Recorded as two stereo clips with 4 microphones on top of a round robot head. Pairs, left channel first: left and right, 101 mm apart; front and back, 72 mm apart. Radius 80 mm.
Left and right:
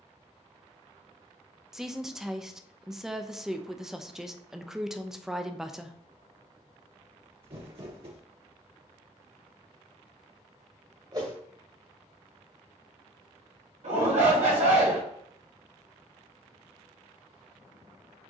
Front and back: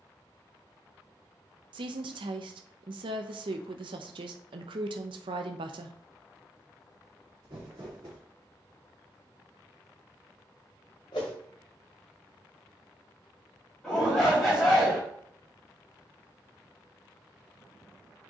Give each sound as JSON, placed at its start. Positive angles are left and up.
{"t": 1.7, "sound": "a woman speaking", "azimuth_deg": -175, "distance_m": 0.8}
{"t": 7.4, "sound": "crumpling", "azimuth_deg": -125, "distance_m": 3.5}
{"t": 11.1, "sound": "a whoosh", "azimuth_deg": -30, "distance_m": 1.3}
{"t": 13.8, "sound": "a shout", "azimuth_deg": -85, "distance_m": 4.0}